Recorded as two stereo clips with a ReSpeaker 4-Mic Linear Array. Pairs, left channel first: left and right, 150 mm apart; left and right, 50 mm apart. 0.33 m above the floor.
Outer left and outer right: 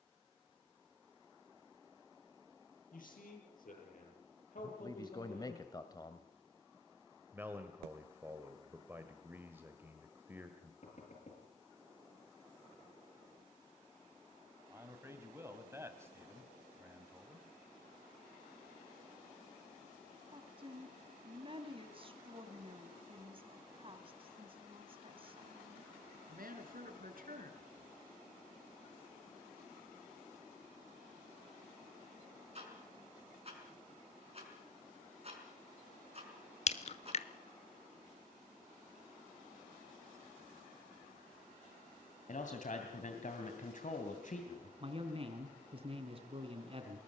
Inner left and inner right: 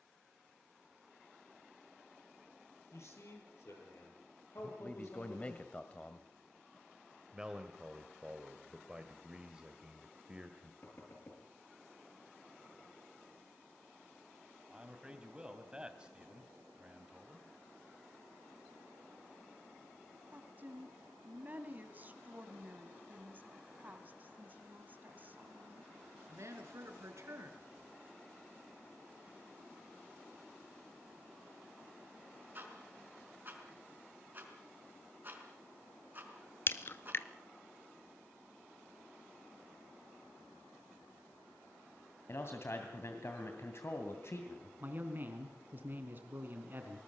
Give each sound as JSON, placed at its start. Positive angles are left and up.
{"t": 2.9, "sound": "a man speaking", "side_deg": 65, "distance_m": 8.0}
{"t": 4.6, "sound": "a man speaking", "side_deg": 25, "distance_m": 1.3}
{"t": 7.3, "sound": "a man speaking", "side_deg": -15, "distance_m": 1.7}
{"t": 10.8, "sound": "knocking", "side_deg": 55, "distance_m": 6.0}
{"t": 14.7, "sound": "a man speaking", "side_deg": -15, "distance_m": 2.5}
{"t": 20.3, "sound": "a woman speaking", "side_deg": -35, "distance_m": 2.5}
{"t": 26.3, "sound": "a woman speaking", "side_deg": -70, "distance_m": 4.0}
{"t": 32.5, "sound": "ticking", "side_deg": -45, "distance_m": 4.5}
{"t": 36.7, "sound": "a crack", "side_deg": 45, "distance_m": 0.7}
{"t": 42.3, "sound": "a man speaking", "side_deg": 60, "distance_m": 2.5}
{"t": 44.8, "sound": "a man speaking", "side_deg": -40, "distance_m": 3.5}